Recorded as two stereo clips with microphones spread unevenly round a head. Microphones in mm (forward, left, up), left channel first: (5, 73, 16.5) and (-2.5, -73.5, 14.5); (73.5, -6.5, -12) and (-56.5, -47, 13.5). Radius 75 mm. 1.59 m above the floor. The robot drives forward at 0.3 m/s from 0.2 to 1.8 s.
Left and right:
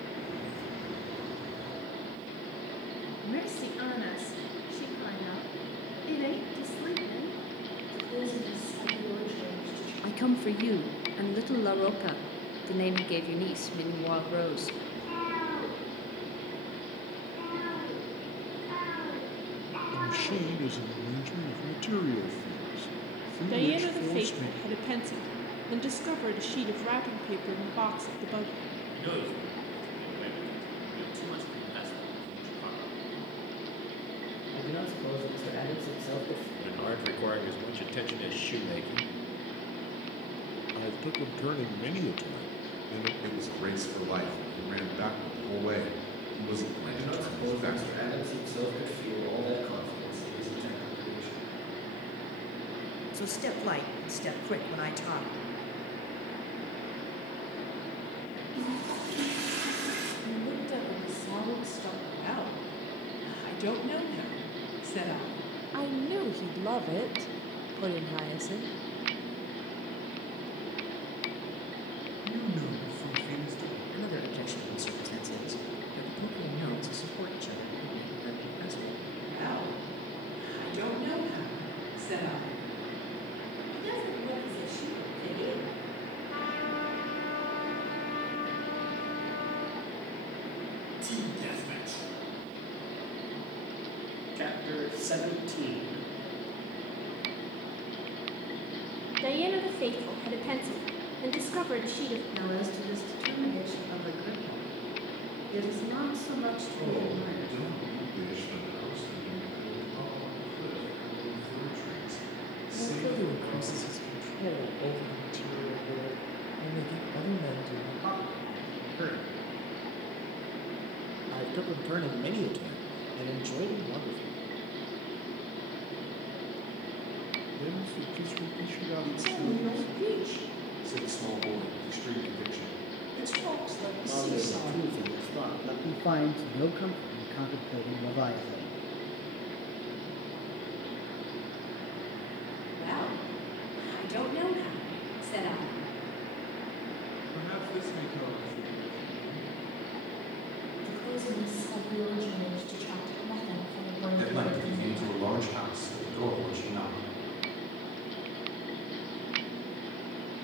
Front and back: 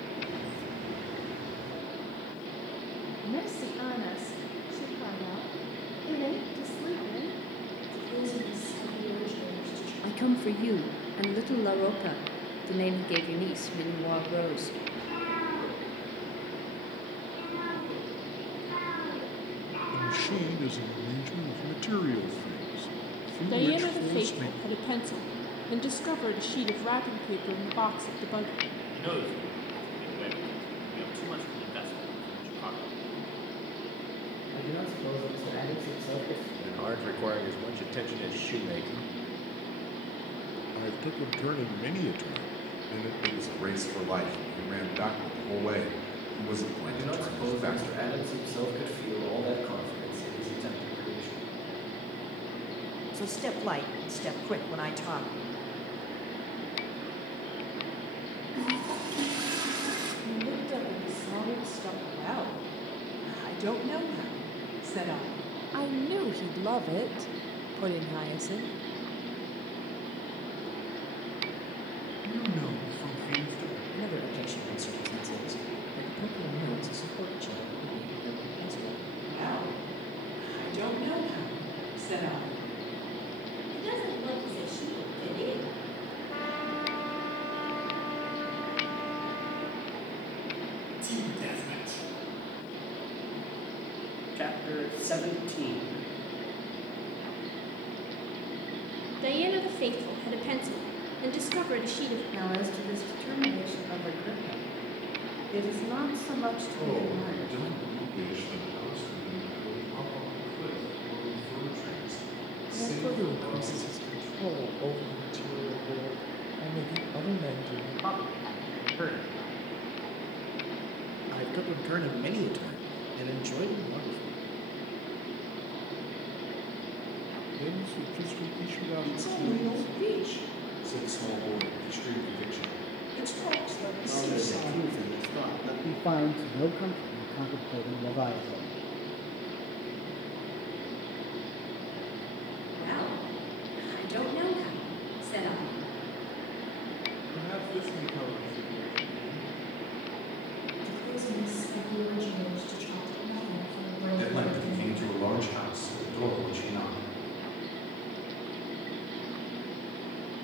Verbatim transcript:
Mercy on us, she cried out. It ain't to sleep in. I come for you, and little La Roca, the name he gave Eunice, meaning wild rose. And shade is an arrangement of material things. Diana the Faithful had a pencil and discovered a sheet of wrapping paper in the box of the buggy. No, we have too much investment in Chicago. I do not suppose Mister Adams himself is an art requiring as much attention as shoemaking. I have took him turning many a time, and it, it was a race for life. He ran backward the whole way. He wasn't going to turn his back. Mister Adams himself could feel all that confidence in his attempted creation. So step light and step quick when I talk. He looked up with a solid start. Well, I don't know him, said I. I knew he'd love it, put in Hyacinth. You know some things that another objectionable circumstances that the people know to support each other as well. Well, I don't know how, said I. It doesn't look as if she would fit in. Team Deathmatch. Chapter seventeen. Diana the Faithful had a pencil and discovered a sheet of... Now, as to this determination of Agrippa, it is not so much to be admired. Further increases his control over the material world and making other men do the property. Heard. I took him turning many a time and enjoyed him wonderfully. Then we just issued out its own peach, said the small boy with extreme conviction. It talks like the seaside. But he finds no comfort in contemplating Leviathan. Well, I don't know how, said I. Perhaps this may help us. The closeness of the original is to chop nothing from the brain. At length he came to a large house, at the door of which he knocked.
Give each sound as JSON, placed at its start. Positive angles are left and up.
{"t": 3.2, "sound": "a woman speaking", "azimuth_deg": 90, "distance_m": 0.9}
{"t": 7.9, "sound": "a woman speaking", "azimuth_deg": -10, "distance_m": 7.0}
{"t": 10.0, "sound": "a woman speaking", "azimuth_deg": 55, "distance_m": 0.8}
{"t": 14.9, "sound": "a cat meowing", "azimuth_deg": 5, "distance_m": 8.0}
{"t": 19.9, "sound": "a man speaking", "azimuth_deg": 40, "distance_m": 0.7}
{"t": 23.5, "sound": "a woman speaking", "azimuth_deg": -40, "distance_m": 0.6}
{"t": 28.9, "sound": "a man speaking", "azimuth_deg": -85, "distance_m": 2.0}
{"t": 34.5, "sound": "a man speaking", "azimuth_deg": 50, "distance_m": 1.5}
{"t": 36.6, "sound": "a man speaking", "azimuth_deg": 125, "distance_m": 1.3}
{"t": 40.8, "sound": "a man speaking", "azimuth_deg": 50, "distance_m": 0.6}
{"t": 43.2, "sound": "a man speaking", "azimuth_deg": -90, "distance_m": 2.5}
{"t": 46.9, "sound": "a man speaking", "azimuth_deg": -85, "distance_m": 5.0}
{"t": 53.1, "sound": "a man speaking", "azimuth_deg": 110, "distance_m": 1.3}
{"t": 58.5, "sound": "a toilet flushing", "azimuth_deg": -110, "distance_m": 2.0}
{"t": 60.2, "sound": "a woman speaking", "azimuth_deg": 130, "distance_m": 3.0}
{"t": 62.0, "sound": "a woman speaking", "azimuth_deg": 125, "distance_m": 2.0}
{"t": 65.7, "sound": "a woman speaking", "azimuth_deg": -150, "distance_m": 0.6}
{"t": 72.2, "sound": "a man speaking", "azimuth_deg": -60, "distance_m": 1.8}
{"t": 73.9, "sound": "a man speaking", "azimuth_deg": 75, "distance_m": 1.6}
{"t": 79.2, "sound": "a woman speaking", "azimuth_deg": -125, "distance_m": 4.5}
{"t": 83.7, "sound": "a woman speaking", "azimuth_deg": -80, "distance_m": 6.5}
{"t": 86.3, "sound": "a trumpet", "azimuth_deg": 90, "distance_m": 3.0}
{"t": 91.0, "sound": "a man speaking", "azimuth_deg": -85, "distance_m": 6.0}
{"t": 94.4, "sound": "a man speaking", "azimuth_deg": -65, "distance_m": 3.0}
{"t": 99.2, "sound": "a woman speaking", "azimuth_deg": -170, "distance_m": 0.9}
{"t": 102.3, "sound": "a woman speaking", "azimuth_deg": -85, "distance_m": 3.0}
{"t": 106.8, "sound": "a man speaking", "azimuth_deg": -85, "distance_m": 5.5}
{"t": 112.8, "sound": "a woman speaking", "azimuth_deg": 115, "distance_m": 1.0}
{"t": 118.0, "sound": "a man speaking", "azimuth_deg": -65, "distance_m": 1.8}
{"t": 121.3, "sound": "a man speaking", "azimuth_deg": -150, "distance_m": 1.6}
{"t": 127.6, "sound": "a man speaking", "azimuth_deg": -125, "distance_m": 1.5}
{"t": 129.0, "sound": "a man speaking", "azimuth_deg": -30, "distance_m": 3.5}
{"t": 134.1, "sound": "a man speaking", "azimuth_deg": -150, "distance_m": 2.0}
{"t": 135.8, "sound": "a man speaking", "azimuth_deg": 80, "distance_m": 0.6}
{"t": 142.7, "sound": "a woman speaking", "azimuth_deg": 45, "distance_m": 3.0}
{"t": 147.3, "sound": "a man speaking", "azimuth_deg": 95, "distance_m": 1.4}
{"t": 150.8, "sound": "a woman speaking", "azimuth_deg": 25, "distance_m": 7.5}
{"t": 154.2, "sound": "a man speaking", "azimuth_deg": -35, "distance_m": 4.5}